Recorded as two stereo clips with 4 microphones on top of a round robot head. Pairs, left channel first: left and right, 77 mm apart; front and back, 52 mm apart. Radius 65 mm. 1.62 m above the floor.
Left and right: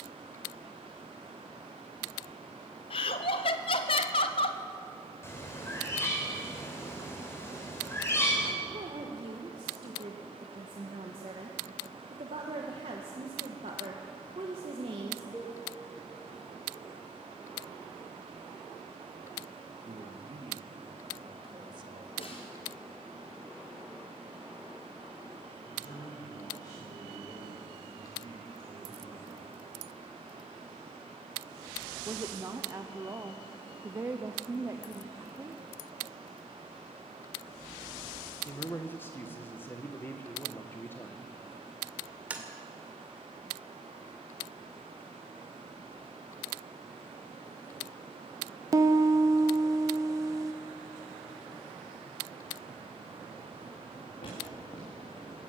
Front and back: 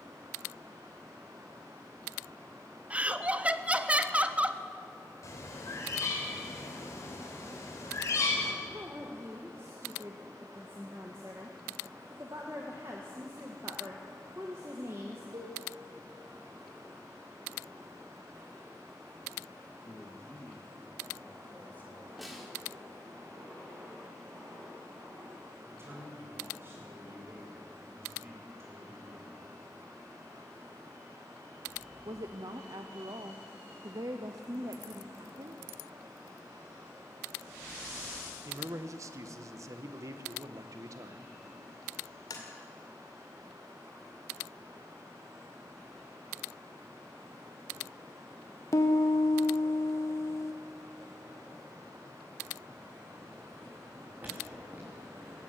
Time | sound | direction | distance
2.9 | laughter | 120° left | 1.2 m
5.2 | a bird | 30° left | 4 m
8.7 | a woman speaking | 120° right | 1.5 m
15.3 | a cowbell | 160° right | 5.5 m
19.9 | a man speaking | 65° right | 1.5 m
22.2 | a snare drum | 95° left | 3 m
25.7 | a man speaking | 140° left | 8.5 m
32.0 | a woman speaking | 150° right | 0.8 m
38.5 | a man speaking | 160° left | 1.2 m
42.3 | tapping | 20° right | 2 m
48.7 | a piano | 40° right | 0.9 m
54.2 | footsteps | 125° left | 7.5 m